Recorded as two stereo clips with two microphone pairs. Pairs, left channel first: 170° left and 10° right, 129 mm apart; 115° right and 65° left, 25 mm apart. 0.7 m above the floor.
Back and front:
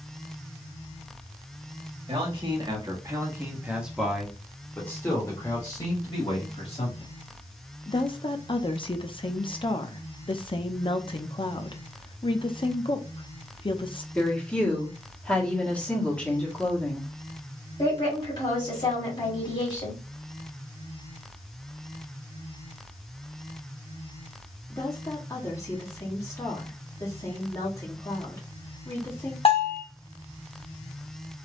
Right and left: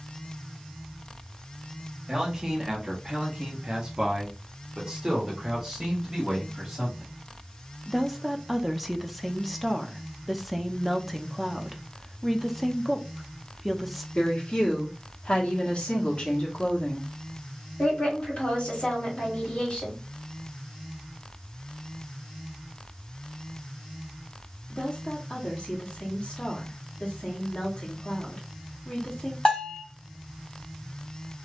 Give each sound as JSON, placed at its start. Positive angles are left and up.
{"t": 2.1, "sound": "a man speaking", "azimuth_deg": 5, "distance_m": 1.4}
{"t": 7.9, "sound": "a woman speaking", "azimuth_deg": 145, "distance_m": 0.6}
{"t": 14.2, "sound": "a woman speaking", "azimuth_deg": -115, "distance_m": 1.4}
{"t": 17.8, "sound": "a woman speaking", "azimuth_deg": -145, "distance_m": 2.0}
{"t": 24.7, "sound": "a woman speaking", "azimuth_deg": -130, "distance_m": 1.5}
{"t": 29.4, "sound": "a bell", "azimuth_deg": -160, "distance_m": 2.5}